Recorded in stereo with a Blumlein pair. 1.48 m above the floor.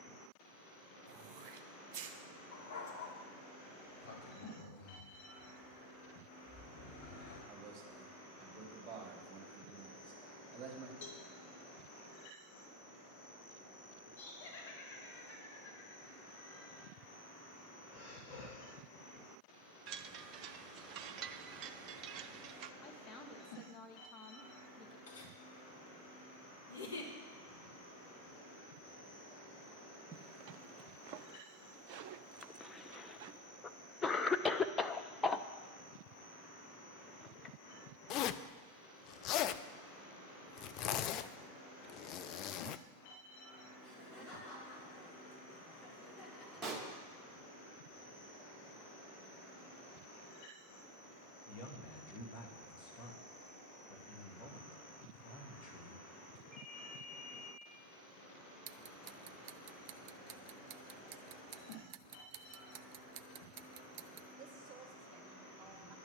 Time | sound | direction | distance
1.1 | throat clearing | 45° right | 1.2 m
2.5 | a dog barking | 55° left | 3 m
3.9 | a sliding door | 55° left | 5 m
7.5 | a man speaking | 25° right | 3.5 m
11.0 | a cowbell | 60° left | 2.5 m
14.2 | laughter | 55° left | 7 m
17.9 | breathing | 25° left | 6.5 m
19.9 | a chime | 35° right | 0.5 m
22.8 | a woman speaking | 25° left | 1.6 m
25.1 | cutlery clinking | 65° left | 2.5 m
26.7 | a giggle | 70° left | 2 m
30.1 | a zipper | 40° right | 0.7 m
32.4 | a cough | 15° left | 0.9 m
38.1 | a zipper | 35° left | 0.5 m
43.8 | laughter | 20° left | 4 m
46.6 | a pop | 10° right | 2 m
51.5 | a man speaking | 35° left | 3 m
56.5 | a ringtone | 15° left | 3 m
58.7 | ticking | 40° right | 0.5 m
64.4 | a woman speaking | 20° right | 3.5 m